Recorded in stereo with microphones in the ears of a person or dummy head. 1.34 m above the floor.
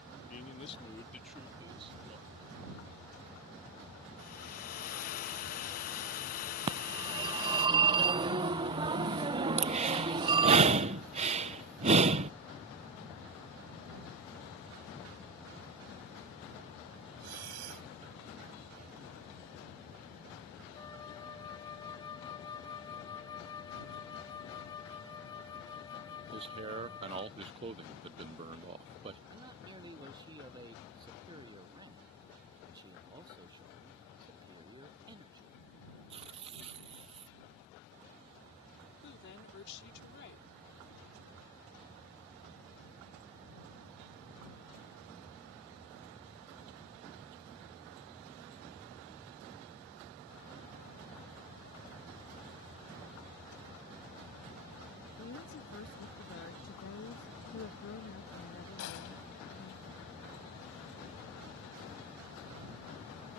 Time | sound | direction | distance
0.3 | a man speaking | 45° left (ahead or behind) | ?
4.2 | a hair dryer | 50° left (ahead or behind) | ?
6.7 | a phone ringing | 20° right (ahead or behind) | ?
9.6 | breathing | 35° right (ahead or behind) | ?
17.2 | breathing | 80° right | ?
20.7 | a flute | 20° left (ahead or behind) | ?
26.3 | a man speaking | 30° right (ahead or behind) | ?
29.3 | a man speaking | 20° right (ahead or behind) | ?
36.1 | tearing paper | 30° right (ahead or behind) | ?
39.0 | a woman speaking | 60° left (ahead or behind) | ?
55.2 | a woman speaking | 65° left (ahead or behind) | ?
58.8 | a gunshot | 75° left (ahead or behind) | ?